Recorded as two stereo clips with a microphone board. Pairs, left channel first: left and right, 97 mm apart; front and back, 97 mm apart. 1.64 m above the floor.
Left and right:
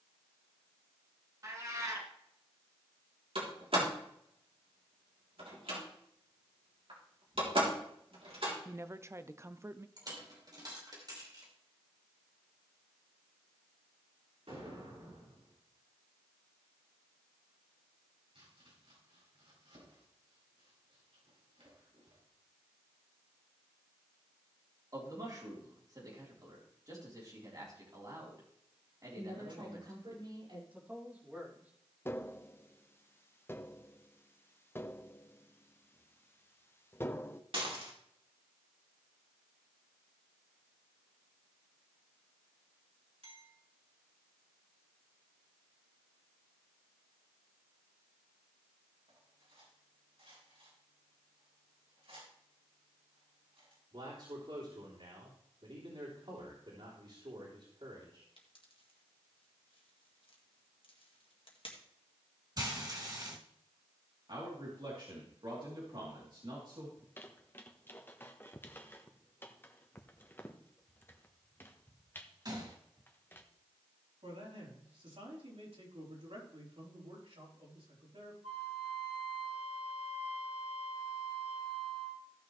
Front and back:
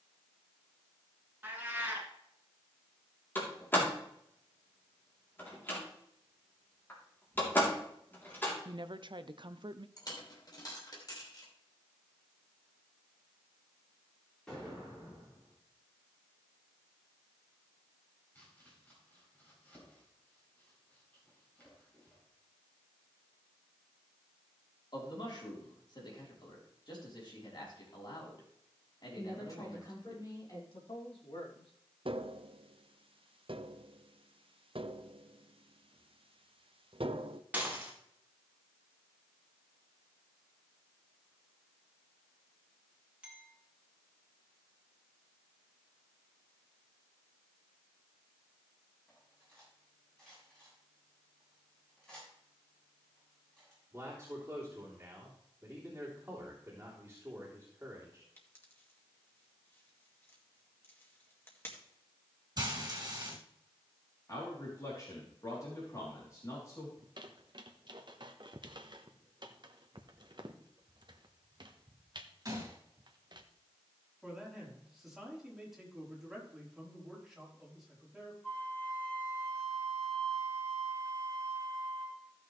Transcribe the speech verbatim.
You never tried to comfort me? "Of the mushroom," said the caterpillar, just as if she had asked it aloud. And in another moment... You never tried to comfort me? I suppose words. Blacks were close to him now, but even their color could not restore his courage. Our reflection brought into prominence not so... For that end, society may take over directly from the workshop of the psychotherapist.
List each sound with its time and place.
1.4 s a cat meowing: 125° right, 2 m
3.4 s a door slam: 70° right, 3.5 m
8.7 s a woman speaking: 150° right, 0.6 m
10.0 s a dropped coin: 45° right, 2.5 m
14.5 s an explosion: 85° right, 5.5 m
18.4 s chopping: 70° right, 4.5 m
24.9 s a man speaking: 40° right, 4 m
29.1 s a woman speaking: 55° right, 6 m
30.7 s a man speaking: 15° right, 3 m
32.0 s tapping: 155° left, 0.6 m
37.5 s dishes clattering: 110° right, 3 m
43.2 s a clink: 105° right, 3 m
49.1 s cutlery clinking: 80° right, 6.5 m
53.9 s a man speaking: 110° right, 3.5 m
58.4 s a pop: 65° left, 2 m
62.6 s frying: 135° right, 2.5 m
64.3 s a man speaking: 55° right, 3.5 m
67.0 s a squeak: 155° left, 1.0 m
72.5 s a gunshot: 130° right, 2.5 m
74.2 s a man speaking: 95° right, 4 m
78.4 s a flute: 80° right, 2.5 m